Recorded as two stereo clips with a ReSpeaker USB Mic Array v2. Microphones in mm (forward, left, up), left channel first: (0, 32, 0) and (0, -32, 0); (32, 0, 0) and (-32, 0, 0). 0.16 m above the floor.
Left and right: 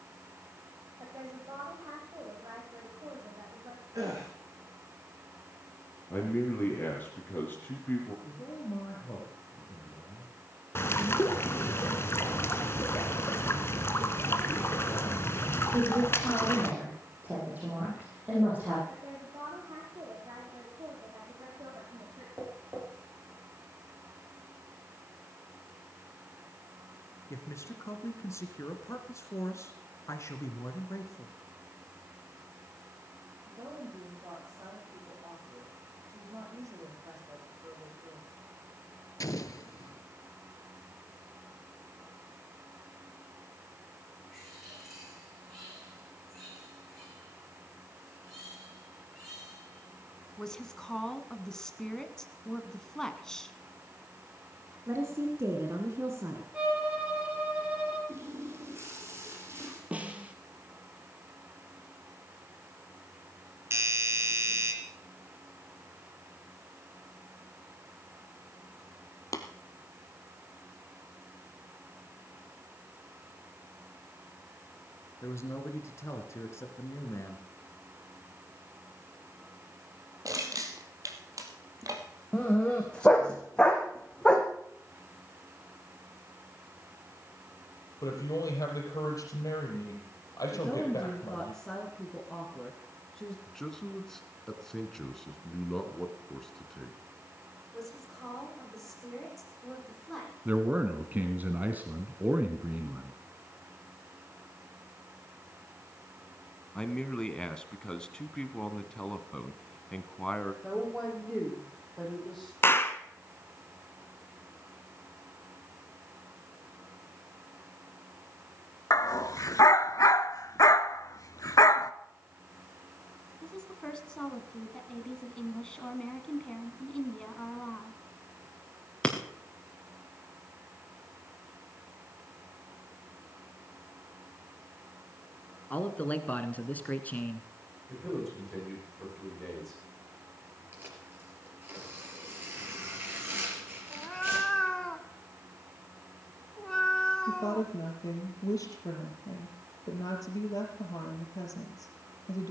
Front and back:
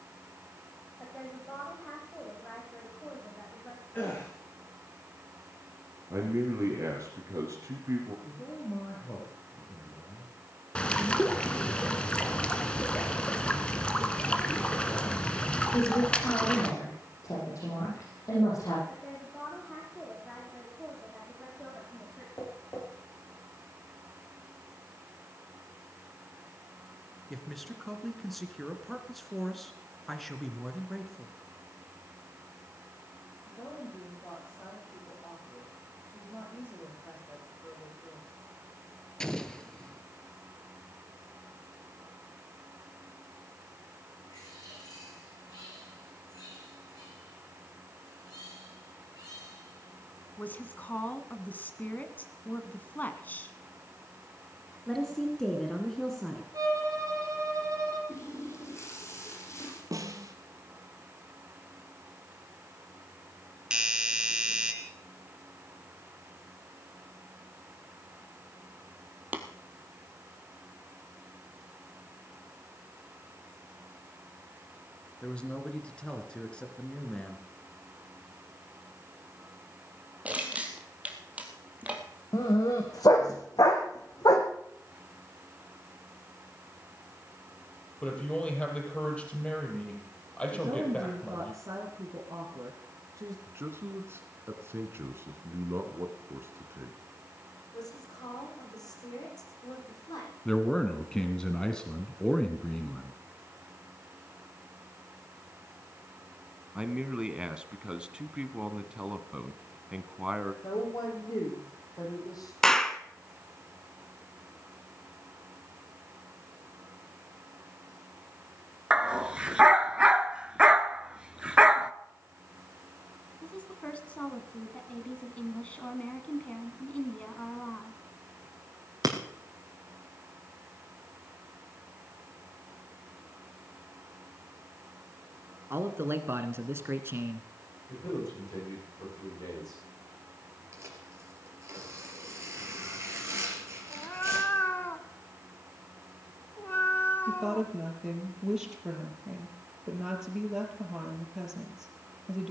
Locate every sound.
1.0 s a woman speaking: 70° right, 7.5 m
3.9 s a gasp: 60° right, 7.5 m
6.1 s a man speaking: 140° left, 3 m
8.2 s a man speaking: 40° left, 3.5 m
10.8 s a bird: 65° left, 1.4 m
15.7 s a woman speaking: 30° right, 7 m
18.9 s a woman speaking: 80° right, 6 m
22.4 s tapping: 35° right, 8.5 m
27.3 s a man speaking: 85° left, 2 m
33.5 s a woman speaking: 55° right, 7 m
39.2 s an explosion: 75° left, 0.8 m
44.3 s a bird: 5° right, 9 m
50.4 s a woman speaking: 20° left, 1.4 m
54.9 s a woman speaking: 80° right, 1.7 m
56.5 s a violin: 155° right, 4.5 m
58.1 s a running tap: 45° right, 4 m
59.9 s a snare drum: 155° right, 1.6 m
63.7 s a doorbell: 110° right, 2.5 m
69.3 s tapping: 115° left, 1.9 m
75.2 s a man speaking: 70° left, 2 m
80.2 s crushing: 110° right, 2.5 m
82.3 s a dog barking: 15° left, 3 m
88.0 s a man speaking: 70° left, 4.5 m
90.5 s a woman speaking: 175° left, 2.5 m
93.5 s a man speaking: 170° left, 2.0 m
97.7 s a woman speaking: 5° left, 9.5 m
100.5 s a man speaking: 65° right, 1.1 m
106.8 s a man speaking: 140° left, 1.1 m
110.6 s a woman speaking: straight ahead, 6.5 m
112.6 s a clap: 75° left, 1.1 m
118.9 s a dog barking: 105° left, 0.6 m
123.4 s a woman speaking: 35° left, 1.5 m
129.0 s breaking glass: 165° left, 3 m
135.7 s a man speaking: 145° left, 1.5 m
137.9 s a man speaking: straight ahead, 10 m
140.7 s tearing paper: 145° right, 4 m
143.9 s a cat meowing: 25° left, 0.8 m
147.3 s a woman speaking: 100° left, 4.5 m